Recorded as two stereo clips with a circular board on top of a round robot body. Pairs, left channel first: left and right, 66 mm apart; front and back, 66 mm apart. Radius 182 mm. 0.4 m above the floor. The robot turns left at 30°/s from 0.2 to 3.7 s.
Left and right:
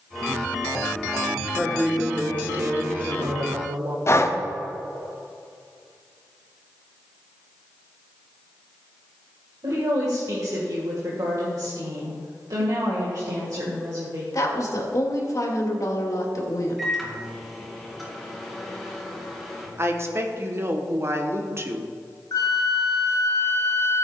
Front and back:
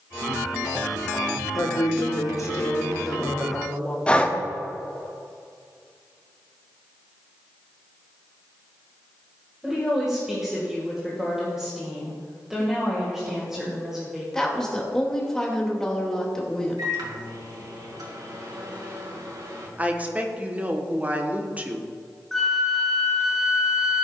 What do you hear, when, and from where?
1.6 s a woman speaking: 5° left, 1.9 m; by 4.0 s 60° right, 1.9 m
4.1 s breathing: 65° left, 1.1 m
9.6 s a woman speaking: 100° right, 2.5 m
14.3 s a woman speaking: 80° left, 2.5 m
16.8 s a microwave: 175° right, 2.5 m
19.8 s a woman speaking: 120° right, 1.6 m
22.3 s a flute: 85° left, 1.8 m